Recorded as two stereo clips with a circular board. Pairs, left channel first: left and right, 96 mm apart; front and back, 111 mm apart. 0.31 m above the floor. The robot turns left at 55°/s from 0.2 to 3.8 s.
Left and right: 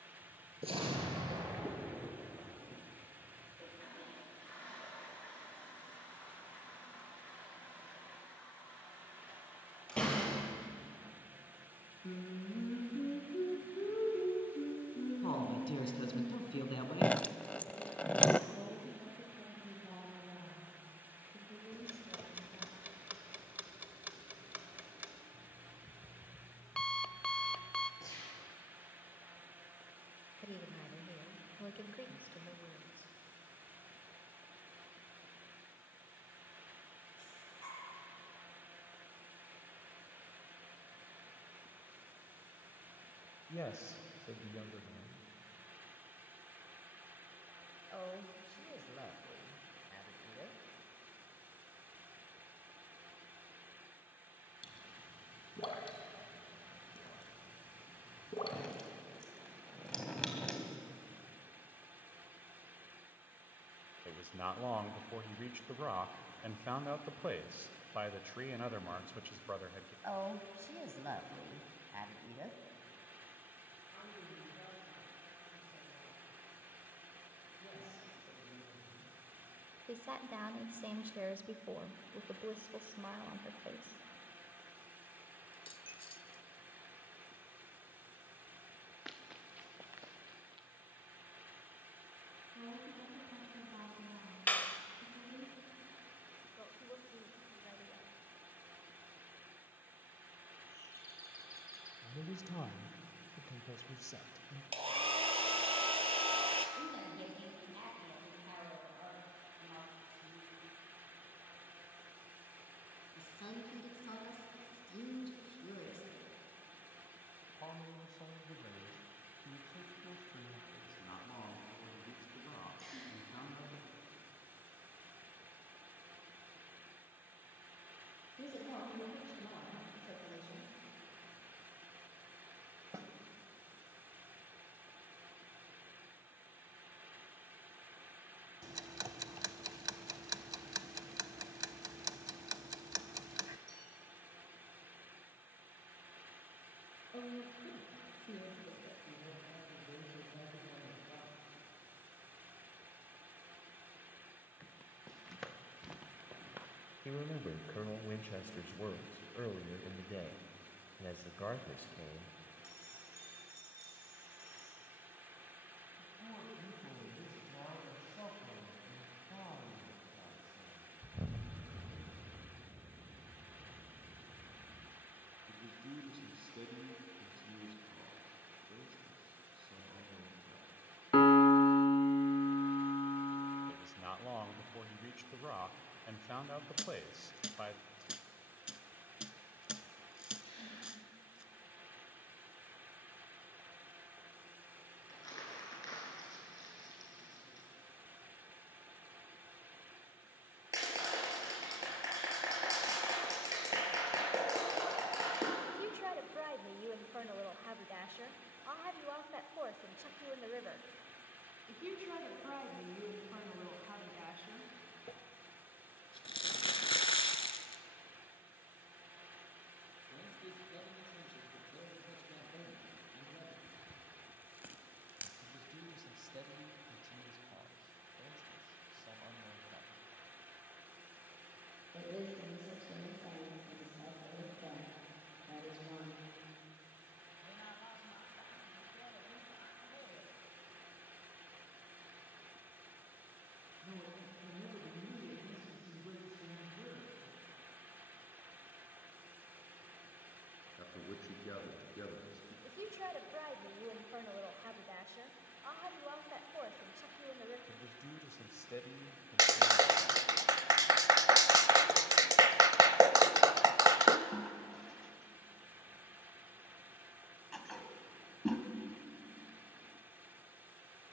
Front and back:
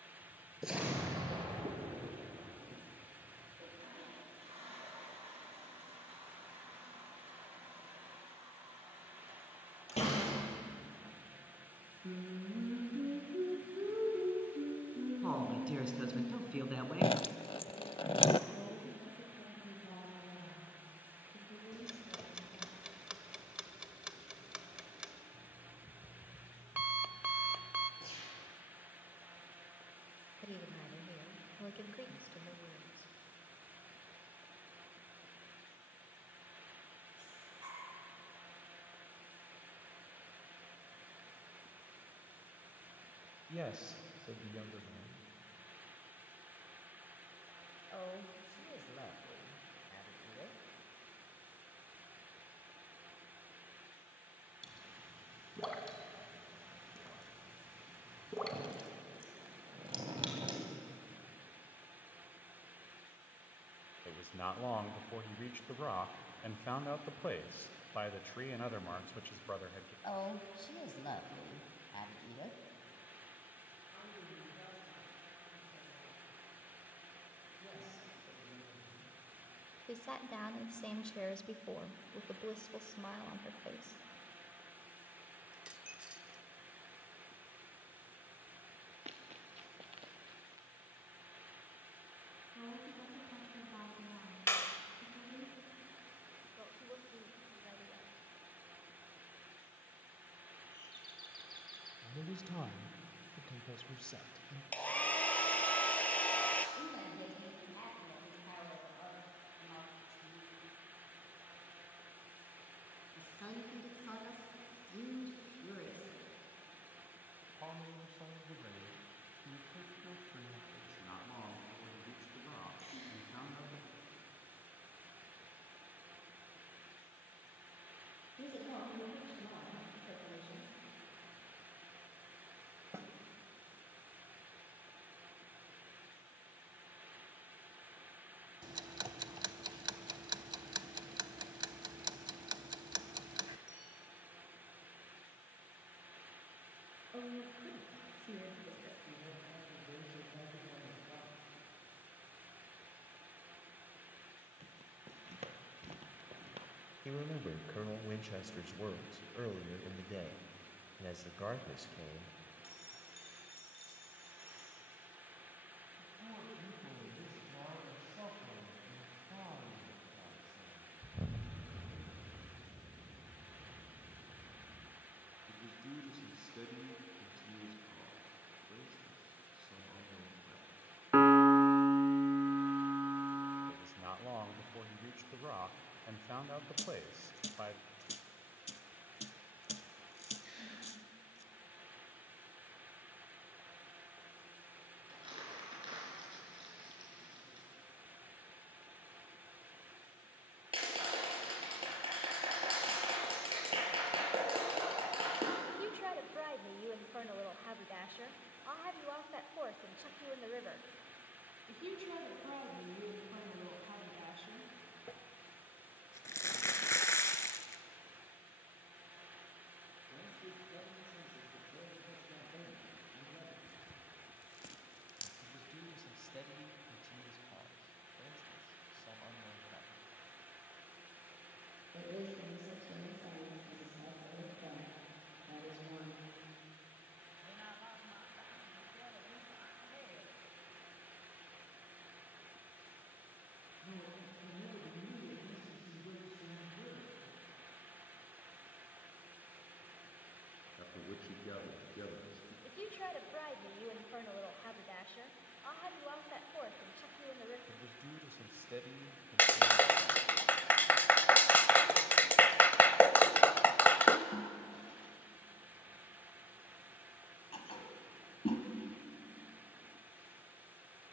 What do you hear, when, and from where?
0.6 s an explosion: 95° right, 4 m; by 2.8 s 145° left, 4 m
3.6 s a toilet flushing: 175° left, 5.5 m; by 9.8 s 165° left, 5.5 m
9.9 s a door slam: 10° left, 6.5 m
12.0 s singing: 130° left, 3 m
15.2 s a man speaking: 100° left, 2.5 m
17.0 s dripping: 15° left, 0.5 m
18.5 s a woman speaking: 5° left, 6 m
21.7 s ticking: 115° right, 1.1 m
25.3 s an alarm clock: 155° left, 0.6 m
28.0 s a gunshot: 35° left, 6.5 m
30.4 s a woman speaking: 50° left, 1.5 m
37.2 s breathing: 130° left, 8 m
43.5 s a man speaking: 105° left, 1.3 m
47.9 s a woman speaking: 20° left, 1.3 m
54.6 s a pop: 85° left, 2.5 m
58.5 s dripping: 170° left, 2.5 m
64.0 s a man speaking: 45° right, 0.9 m
70.0 s a woman speaking: 30° right, 1.8 m
73.9 s a woman speaking: 35° left, 7 m
77.6 s a man speaking: 85° left, 9 m
79.9 s a woman speaking: 65° right, 0.9 m
85.5 s a dropped coin: 100° left, 0.7 m
89.0 s running footsteps: straight behind, 2 m; by 90.7 s 115° right, 1.6 m
92.5 s a woman speaking: 85° right, 3.5 m
94.5 s a clap: 40° left, 1.1 m
96.6 s a woman speaking: 120° left, 1.4 m
100.7 s a doorbell: 140° left, 2.5 m
102.0 s a man speaking: 75° left, 1.0 m
104.7 s a hair dryer: 75° right, 1.5 m
106.8 s a woman speaking: 60° right, 7 m
113.2 s a woman speaking: 75° left, 3.5 m
117.5 s a man speaking: 105° left, 1.4 m
120.7 s a man speaking: 60° left, 4 m
122.8 s a gasp: 5° left, 4 m
128.4 s a woman speaking: 40° left, 7.5 m
132.9 s a snare drum: 125° right, 1.6 m
138.6 s ticking: 135° right, 0.5 m
143.7 s a bell: 5° left, 7.5 m
147.1 s a woman speaking: 110° left, 4 m
149.0 s a man speaking: 100° left, 5.5 m
154.6 s footsteps: 165° left, 2 m; by 156.7 s 155° right, 1.8 m
157.1 s a man speaking: 95° left, 1.0 m
162.6 s keys jangling: 25° left, 6 m
166.0 s a man speaking: 135° left, 2.5 m
171.0 s an explosion: 120° right, 1.3 m
175.5 s a man speaking: 100° right, 2.5 m
181.1 s a piano: 115° left, 0.9 m
183.7 s a man speaking: straight behind, 0.9 m
186.8 s a dropped coin: 10° right, 0.7 m
190.4 s a gasp: 95° left, 6.5 m
195.1 s crumpling: 140° left, 5.5 m
200.7 s a clap: 145° right, 4.5 m
205.7 s a woman speaking: 125° right, 1.1 m
211.7 s a woman speaking: 160° right, 2.5 m
215.1 s crumpling: 65° left, 1.0 m
220.1 s a man speaking: 70° left, 4.5 m
223.7 s tearing paper: 25° right, 1.2 m
225.4 s a man speaking: 80° right, 1.6 m
231.9 s a woman speaking: 155° right, 8 m
237.4 s a woman speaking: 110° left, 2 m
243.8 s a man speaking: 30° right, 4 m
250.8 s a man speaking: 40° left, 3 m
252.6 s a woman speaking: 65° right, 1.4 m
257.7 s a man speaking: 125° left, 1.0 m
259.4 s a clap: 65° right, 0.8 m
264.3 s a toilet flushing: 5° left, 1.9 m